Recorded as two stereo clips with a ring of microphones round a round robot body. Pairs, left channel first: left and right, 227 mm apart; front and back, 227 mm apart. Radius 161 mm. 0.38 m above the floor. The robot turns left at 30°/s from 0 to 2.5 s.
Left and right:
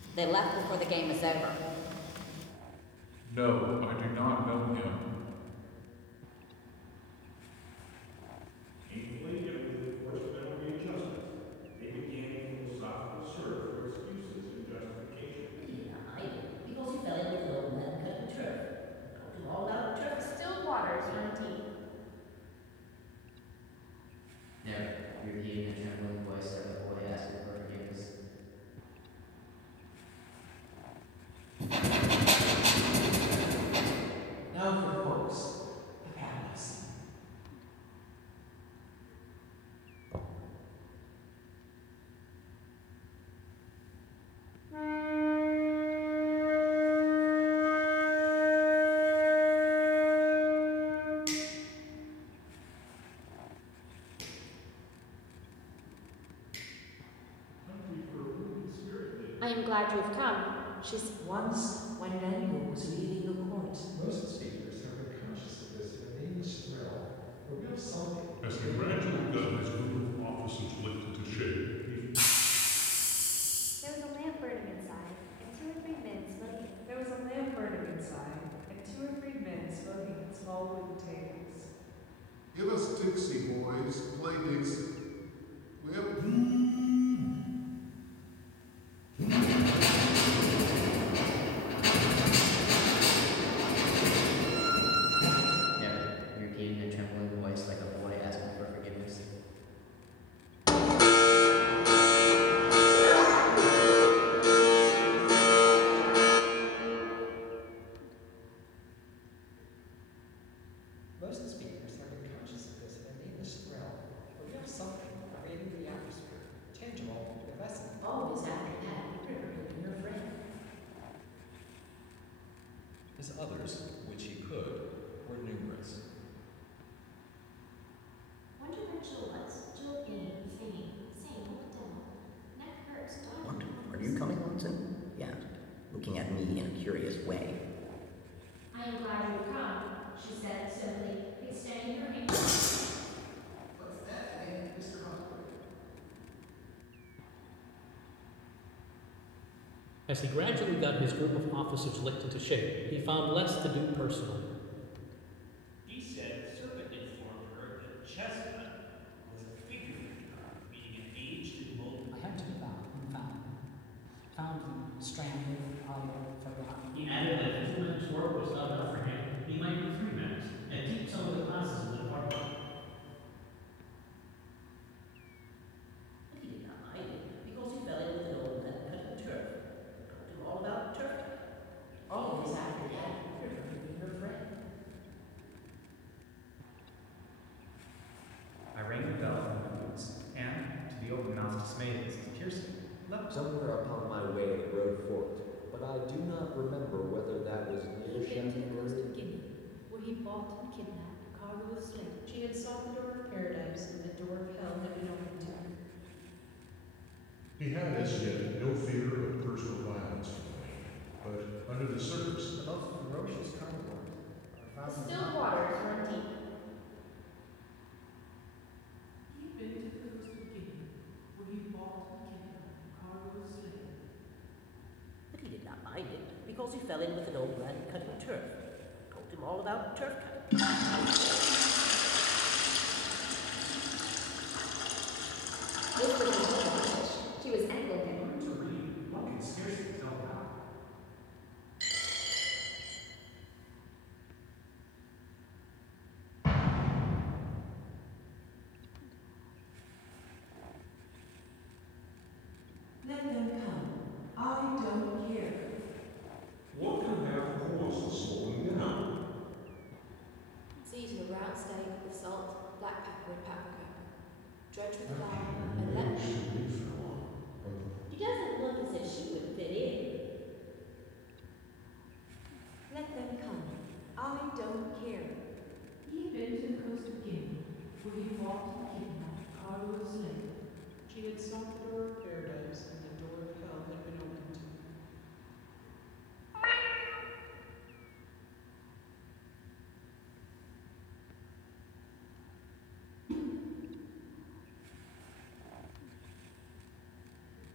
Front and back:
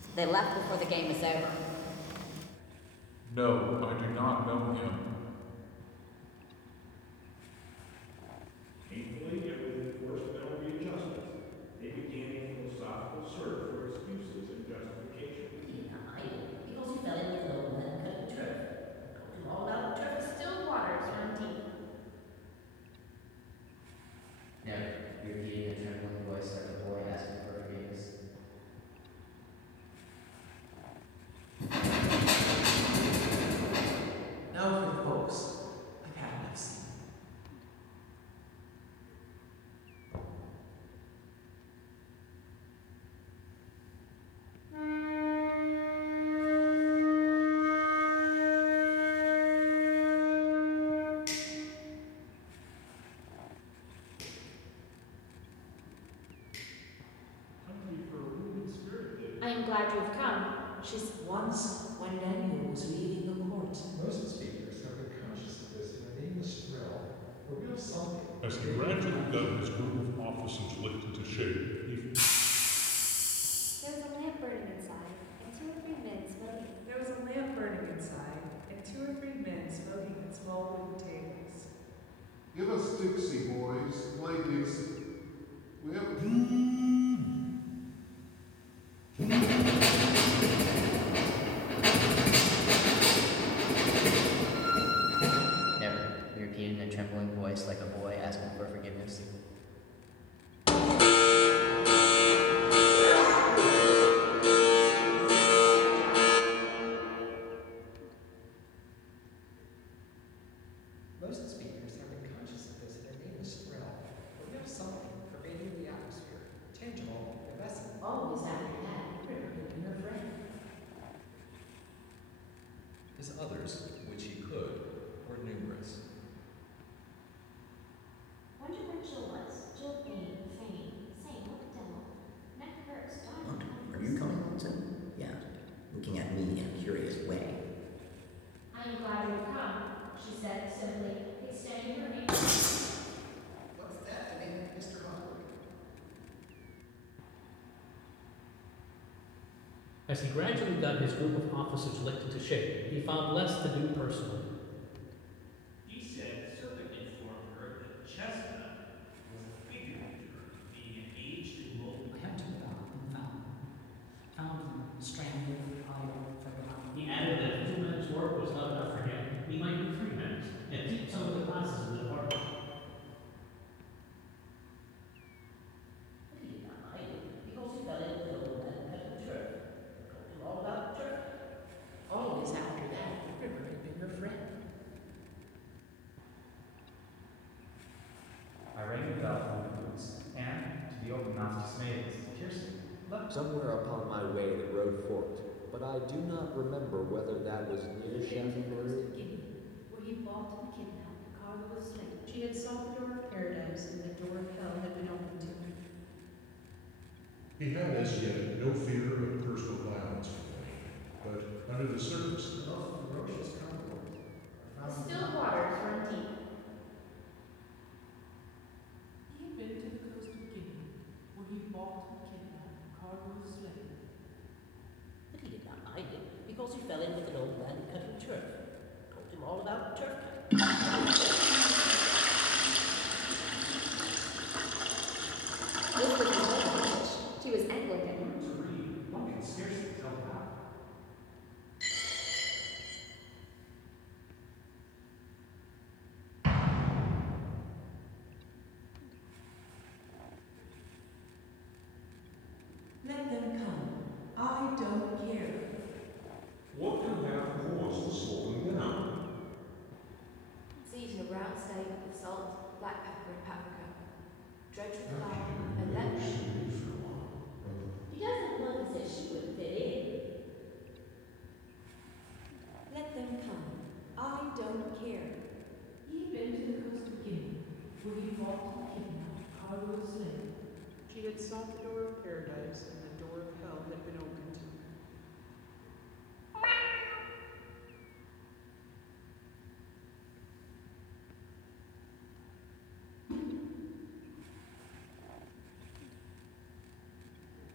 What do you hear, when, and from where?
0.2 s a woman speaking: 65° left, 0.8 m; by 1.6 s 20° left, 0.8 m
3.2 s a man speaking: 55° left, 1.5 m
8.9 s a man speaking: 85° right, 3.5 m
15.6 s a man speaking: 140° right, 1.8 m
20.2 s a woman speaking: 15° left, 2.5 m
24.6 s a man speaking: 125° right, 3 m
31.6 s breathing: 30° right, 1.2 m
34.5 s a woman speaking: 160° right, 1.7 m
40.1 s knocking: 25° right, 0.8 m
44.7 s a flute: 10° left, 1.1 m
51.3 s a finger snap: 25° right, 3.5 m
57.5 s a man speaking: 165° right, 3 m
59.4 s a woman speaking: 40° right, 0.9 m
61.2 s a woman speaking: 170° right, 1.3 m
63.9 s a man speaking: 135° right, 2 m
68.4 s a man speaking: 125° left, 1.5 m
72.2 s a hiss: 25° left, 3 m
73.8 s a woman speaking: 165° left, 0.8 m
76.9 s a woman speaking: straight behind, 1.3 m
82.5 s a man speaking: 95° right, 1.5 m
86.2 s a phone buzzing: 85° left, 1.8 m
89.2 s breathing: 85° left, 2.5 m
94.4 s a violin: 100° right, 0.6 m
95.8 s a man speaking: 90° left, 1.8 m
100.7 s an alarm: 35° left, 0.5 m
111.2 s a man speaking: 35° left, 2 m
118.0 s a woman speaking: 110° right, 1.7 m
123.2 s a man speaking: 35° left, 1.6 m
128.6 s a woman speaking: 90° right, 2.5 m
133.4 s a man speaking: 5° left, 1.4 m
138.7 s a woman speaking: 135° right, 3.5 m
142.3 s writing: 95° left, 2.5 m
143.8 s a man speaking: 140° left, 3.5 m
150.1 s a man speaking: 55° right, 0.9 m
155.9 s a man speaking: 35° right, 3 m
162.1 s a man speaking: 20° left, 2 m
166.9 s a man speaking: 75° right, 3 m
172.3 s a piano: 135° left, 0.9 m
176.3 s a man speaking: 105° right, 1.3 m
182.1 s a woman speaking: 160° left, 1.2 m
188.8 s a man speaking: 110° right, 1.2 m
193.3 s a man speaking: 135° left, 0.8 m
198.1 s a woman speaking: 40° right, 1.6 m
202.3 s a woman speaking: 40° left, 2 m
207.6 s a man speaking: straight behind, 1.1 m
212.6 s a man speaking: 10° right, 1.6 m
214.9 s a woman speaking: 30° left, 1.3 m
219.3 s a woman speaking: 115° left, 2.5 m
225.3 s a man speaking: 25° right, 0.8 m
230.5 s a toilet flushing: 95° left, 1.0 m
236.0 s a woman speaking: 130° left, 0.8 m
238.0 s a man speaking: 90° right, 3.5 m
241.8 s a dropped coin: 60° right, 1.9 m
246.4 s an explosion: 170° left, 1.8 m
253.0 s a woman speaking: 145° left, 2.5 m
256.7 s a man speaking: 125° right, 1.4 m
260.9 s a woman speaking: 75° right, 1.3 m
265.1 s a man speaking: 30° right, 2 m
268.1 s a woman speaking: 60° right, 1.2 m
272.9 s a woman speaking: 170° left, 1.0 m
276.1 s a woman speaking: 175° right, 2.5 m
281.1 s a woman speaking: 110° left, 1.3 m
286.5 s a cat meowing: 65° left, 0.9 m
293.3 s a whoosh: 30° right, 2.5 m